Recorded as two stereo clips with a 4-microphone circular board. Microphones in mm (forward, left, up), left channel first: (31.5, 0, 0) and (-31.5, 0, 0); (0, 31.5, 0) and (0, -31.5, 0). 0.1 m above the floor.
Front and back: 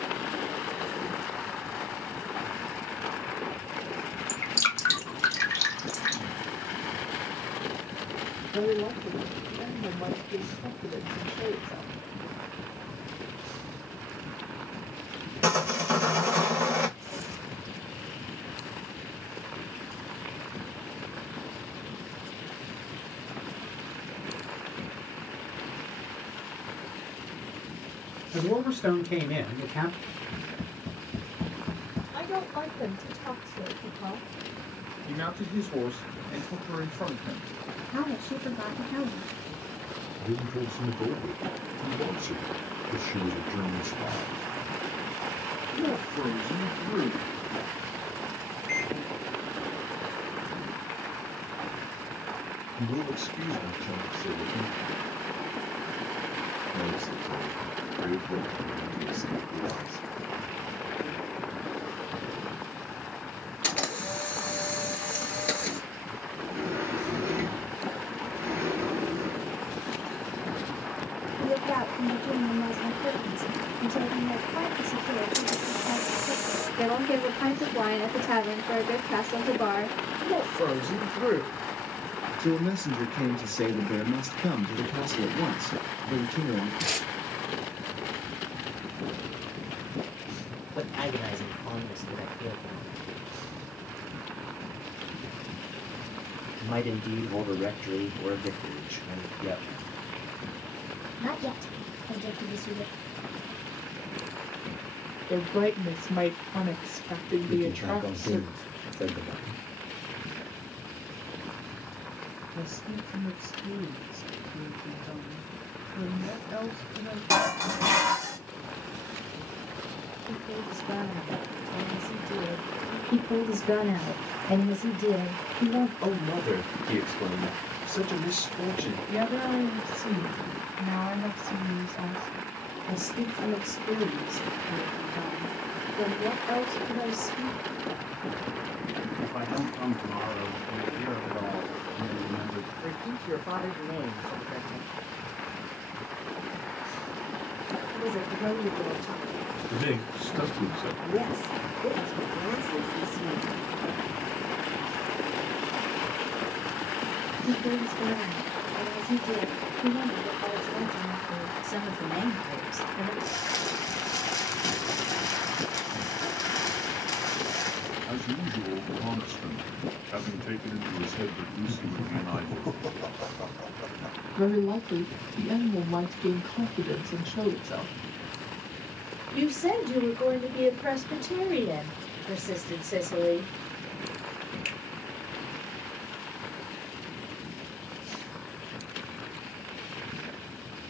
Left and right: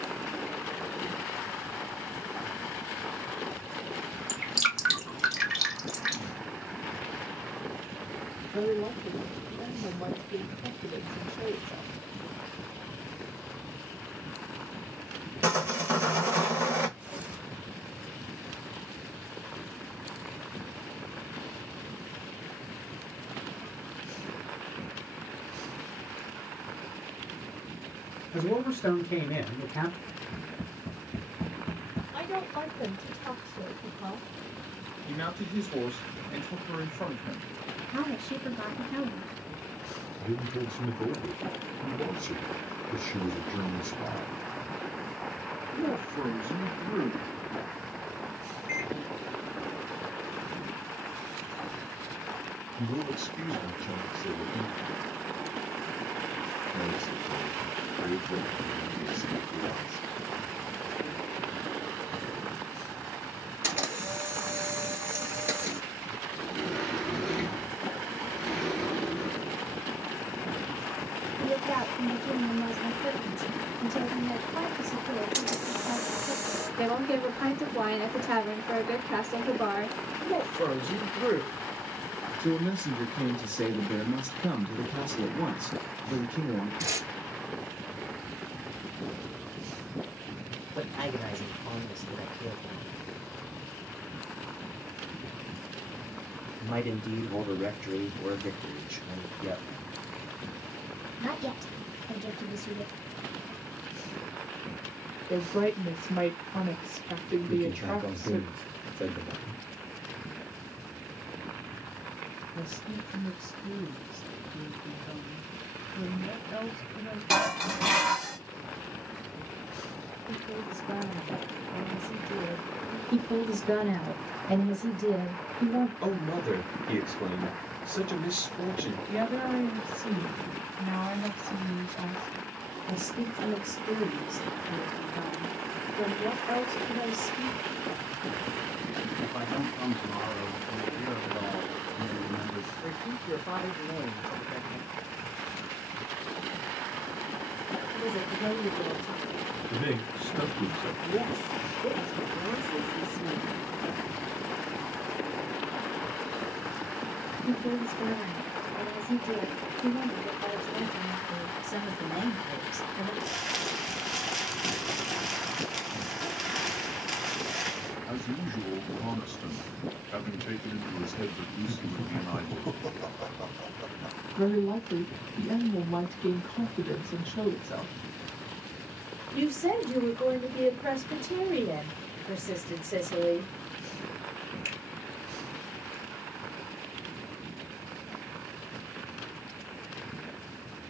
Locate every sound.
4.3 s dripping: 15° right, 1.1 m
8.5 s a woman speaking: 60° right, 1.8 m
15.4 s sawing: 135° right, 1.0 m
17.0 s tearing paper: 155° right, 1.0 m
28.3 s a man speaking: 75° left, 1.2 m
30.1 s tapping: 95° left, 1.6 m
32.1 s a woman speaking: 30° right, 1.6 m
35.1 s a man speaking: 175° left, 1.3 m
37.9 s a woman speaking: 5° right, 1.2 m
40.2 s a man speaking: 160° left, 1.5 m
45.8 s a man speaking: 135° right, 1.4 m
48.7 s a microwave: 85° right, 1.1 m
52.8 s a man speaking: 165° right, 1.5 m
56.7 s a man speaking: 145° right, 1.6 m
63.6 s a camera shutter: 60° right, 0.9 m
66.3 s a sliding door: 170° left, 0.6 m
71.4 s a woman speaking: 25° right, 1.3 m
75.3 s a camera shutter: 60° right, 1.6 m
76.8 s a woman speaking: 30° right, 2.0 m
80.2 s a man speaking: 125° right, 1.6 m
82.4 s a man speaking: 110° right, 1.3 m
86.8 s tape being pulled: 90° right, 0.8 m
90.8 s a man speaking: 15° left, 1.2 m
96.6 s a man speaking: 30° right, 1.8 m
101.2 s a woman speaking: straight ahead, 1.5 m
105.3 s a woman speaking: 65° right, 1.8 m
107.5 s a man speaking: 130° right, 1.8 m
112.5 s a woman speaking: 160° left, 1.8 m
117.3 s dishes clattering: 170° right, 1.2 m
120.3 s a woman speaking: 100° right, 2 m
123.1 s a woman speaking: 15° left, 1.3 m
126.0 s a man speaking: 35° right, 1.7 m
129.1 s a woman speaking: 145° right, 1.4 m
132.9 s a woman speaking: 35° right, 1.7 m
139.2 s a man speaking: 40° left, 1.2 m
142.8 s a man speaking: 40° left, 1.1 m
147.9 s a woman speaking: 110° left, 1.1 m
149.7 s a man speaking: 115° right, 1.5 m
151.0 s a woman speaking: 30° right, 2.0 m
157.5 s a woman speaking: 115° right, 1.5 m
161.6 s a woman speaking: 105° right, 1.6 m
163.2 s crumpling: 5° right, 0.6 m
168.1 s a man speaking: 175° right, 1.5 m
171.7 s laughter: 25° right, 1.7 m
174.4 s a woman speaking: 105° left, 1.5 m
179.3 s a woman speaking: 100° right, 2.0 m
184.7 s a finger snap: 110° right, 1.8 m